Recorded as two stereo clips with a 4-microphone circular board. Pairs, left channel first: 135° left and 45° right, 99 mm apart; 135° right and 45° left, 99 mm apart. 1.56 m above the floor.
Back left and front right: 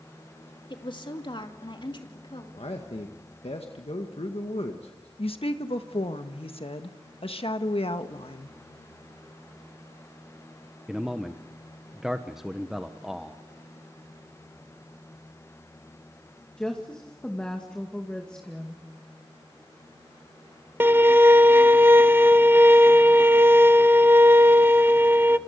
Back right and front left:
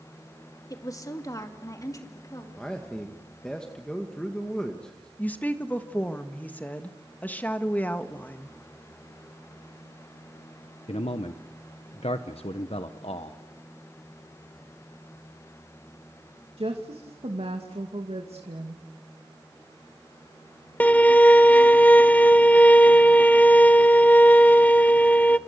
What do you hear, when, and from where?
0.7 s a woman speaking: 170° left, 2 m
2.6 s a man speaking: 145° left, 1.9 m
5.2 s a woman speaking: 150° left, 1.7 m
10.9 s a man speaking: 130° right, 1.0 m
16.6 s a woman speaking: 55° left, 2.5 m
20.8 s a violin: 80° right, 0.7 m